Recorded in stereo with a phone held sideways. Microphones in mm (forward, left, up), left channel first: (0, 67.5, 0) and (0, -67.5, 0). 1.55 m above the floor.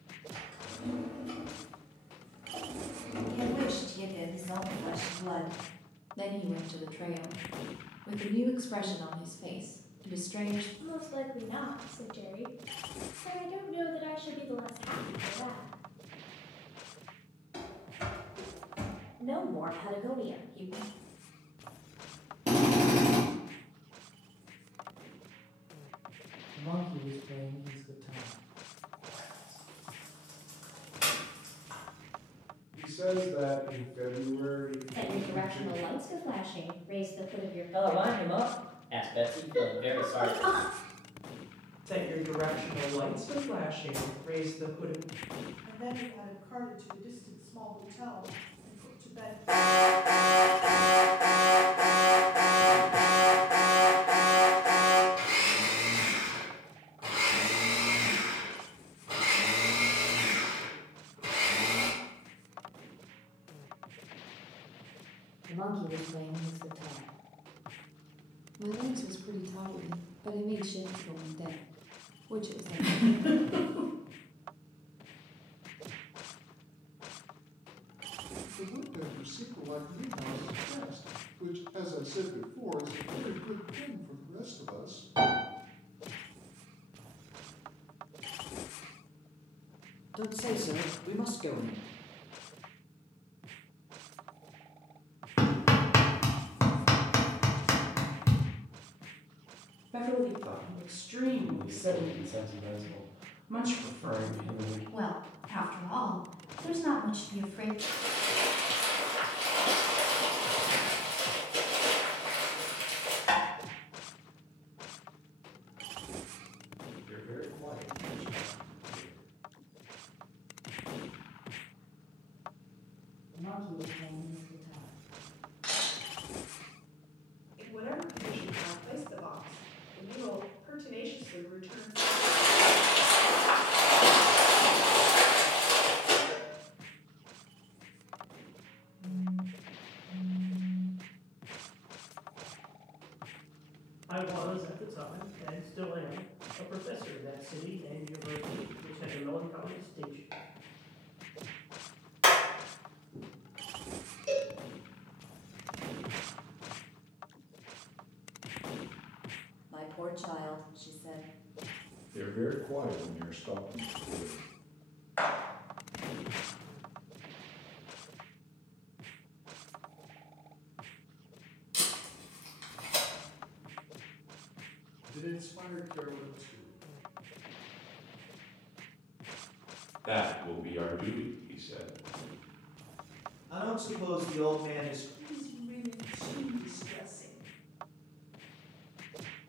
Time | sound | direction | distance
0.3 | a drawer | 45° right (ahead or behind) | 2.0 m
3.3 | a woman speaking | 50° right (ahead or behind) | 1.8 m
6.2 | a woman speaking | 35° left (ahead or behind) | 0.7 m
10.8 | a woman speaking | 45° left (ahead or behind) | 0.7 m
17.5 | running footsteps | 10° left (ahead or behind) | 1.6 m
19.2 | a woman speaking | 50° right (ahead or behind) | 0.9 m
20.7 | a snare drum | 15° left (ahead or behind) | 1.1 m
22.5 | a drill | 65° right (ahead or behind) | 1.0 m
26.5 | a woman speaking | 35° right (ahead or behind) | 1.5 m
29.1 | frying | 5° right (ahead or behind) | 1.4 m
32.8 | a man speaking | 50° right (ahead or behind) | 1.6 m
34.9 | a woman speaking | 70° left (ahead or behind) | 1.1 m
37.7 | a man speaking | 65° right (ahead or behind) | 1.2 m
39.5 | laughter | centre (ahead or behind) | 1.2 m
41.9 | a woman speaking | 5° right (ahead or behind) | 1.4 m
43.9 | an alarm | 45° right (ahead or behind) | 1.2 m
45.7 | a woman speaking | 15° right (ahead or behind) | 1.5 m
49.5 | an alarm | 20° left (ahead or behind) | 0.8 m
55.1 | a blender | 40° right (ahead or behind) | 1.5 m
65.5 | a woman speaking | 45° right (ahead or behind) | 0.6 m
68.6 | a woman speaking | 35° right (ahead or behind) | 0.5 m
72.8 | a giggle | 10° right (ahead or behind) | 1.1 m
78.5 | a man speaking | 65° right (ahead or behind) | 0.7 m
85.2 | a piano | 35° right (ahead or behind) | 1.7 m
90.2 | a man speaking | 45° left (ahead or behind) | 0.5 m
95.4 | hammering | 20° left (ahead or behind) | 0.5 m
99.9 | a woman speaking | 65° right (ahead or behind) | 0.8 m
104.9 | a woman speaking | 10° left (ahead or behind) | 0.6 m
107.8 | crumpling | 45° right (ahead or behind) | 1.8 m
113.3 | tapping | 25° left (ahead or behind) | 1.1 m
117.0 | a man speaking | 5° left (ahead or behind) | 1.6 m
123.3 | a woman speaking | 75° left (ahead or behind) | 1.1 m
125.6 | a camera shutter | 5° left (ahead or behind) | 0.9 m
127.6 | a woman speaking | 70° left (ahead or behind) | 1.0 m
131.9 | crumpling | 40° left (ahead or behind) | 1.3 m
136.3 | a cowbell | 10° left (ahead or behind) | 1.7 m
139.0 | a phone buzzing | 75° right (ahead or behind) | 1.2 m
144.1 | a man speaking | 35° right (ahead or behind) | 1.5 m
150.3 | chopping | 30° right (ahead or behind) | 0.6 m
152.2 | hammering | 45° right (ahead or behind) | 1.3 m
154.3 | a cowbell | 75° right (ahead or behind) | 0.8 m
159.7 | a woman speaking | 45° left (ahead or behind) | 0.7 m
162.1 | a man speaking | 5° right (ahead or behind) | 1.0 m
165.2 | a gunshot | 15° left (ahead or behind) | 0.6 m
171.7 | tape being pulled | 55° right (ahead or behind) | 1.4 m
175.1 | a man speaking | 80° right | 1.4 m
180.1 | a man speaking | 20° left (ahead or behind) | 1.5 m
183.5 | a man speaking | 55° right (ahead or behind) | 0.8 m
185.2 | a woman speaking | 70° right (ahead or behind) | 1.1 m